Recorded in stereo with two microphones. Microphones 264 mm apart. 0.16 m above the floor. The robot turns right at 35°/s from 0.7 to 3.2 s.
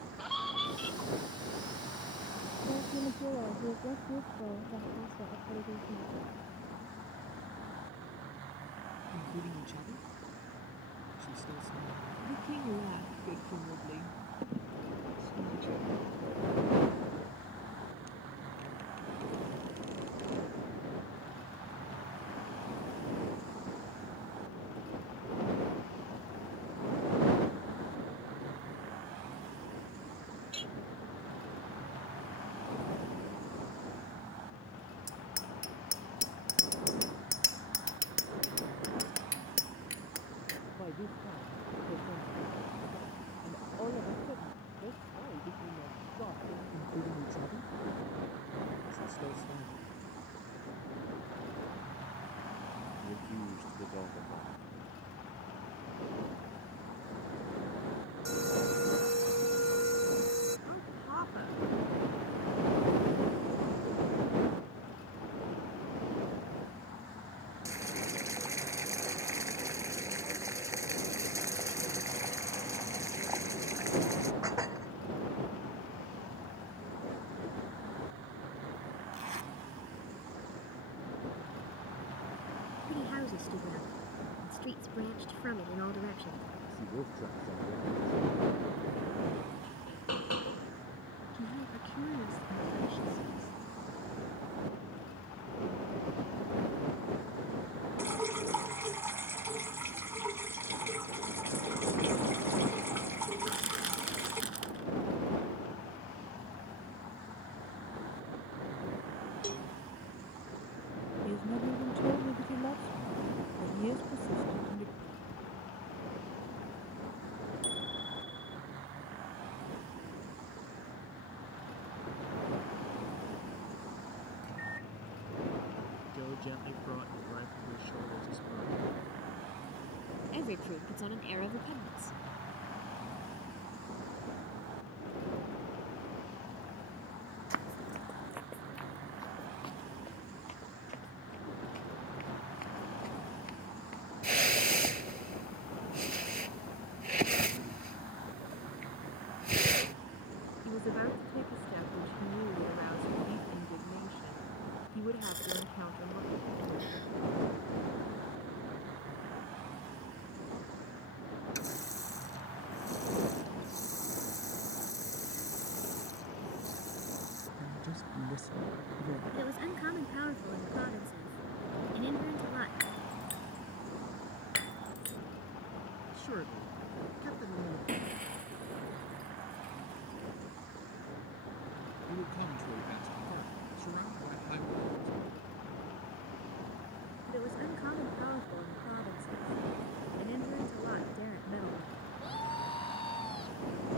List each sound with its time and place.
0.2 s a scream: centre (ahead or behind); by 1.1 s 15° left (ahead or behind)
2.7 s a woman speaking: 35° left (ahead or behind); by 6.1 s 15° left (ahead or behind)
9.1 s a man speaking: 30° right (ahead or behind)
12.2 s a woman speaking: 30° right (ahead or behind)
14.4 s a squeak: 35° right (ahead or behind)
30.5 s a clink: 20° right (ahead or behind)
35.1 s a bicycle bell: 55° right (ahead or behind)
40.8 s a woman speaking: 25° left (ahead or behind)
46.7 s a man speaking: 45° left (ahead or behind)
53.0 s a man speaking: 25° left (ahead or behind)
58.2 s an alarm: 80° left
60.7 s a woman speaking: 65° left (ahead or behind)
67.7 s boiling: 10° right (ahead or behind)
74.4 s dishes clattering: 10° right (ahead or behind)
79.1 s a zipper: 25° right (ahead or behind)
82.9 s a woman speaking: 50° left (ahead or behind)
86.7 s a man speaking: 15° left (ahead or behind)
89.6 s hammering: 70° left (ahead or behind)
91.3 s a woman speaking: 50° left (ahead or behind)
98.0 s dripping: 10° right (ahead or behind)
103.4 s crushing: 60° right (ahead or behind)
109.4 s a cowbell: 35° left (ahead or behind)
111.2 s a woman speaking: 25° left (ahead or behind)
115.0 s chewing: 80° left
117.6 s a bicycle bell: 55° left (ahead or behind)
124.4 s a microwave: 40° left (ahead or behind)
126.1 s a man speaking: 20° left (ahead or behind)
130.3 s a woman speaking: 25° left (ahead or behind)
137.5 s running footsteps: 55° right (ahead or behind); by 144.1 s 35° left (ahead or behind)
144.2 s a whoosh: 35° right (ahead or behind)
150.7 s a woman speaking: 65° left (ahead or behind)
155.2 s a gasp: 30° right (ahead or behind)
161.6 s a running tap: 15° left (ahead or behind)
167.6 s a woman speaking: 40° right (ahead or behind)
169.3 s a woman speaking: 45° right (ahead or behind)
172.8 s breaking glass: 55° left (ahead or behind)
176.1 s a man speaking: 45° left (ahead or behind)
177.9 s breaking glass: 30° right (ahead or behind)
182.1 s a man speaking: 35° left (ahead or behind)
187.3 s a woman speaking: 50° left (ahead or behind)
192.2 s a scream: 20° left (ahead or behind)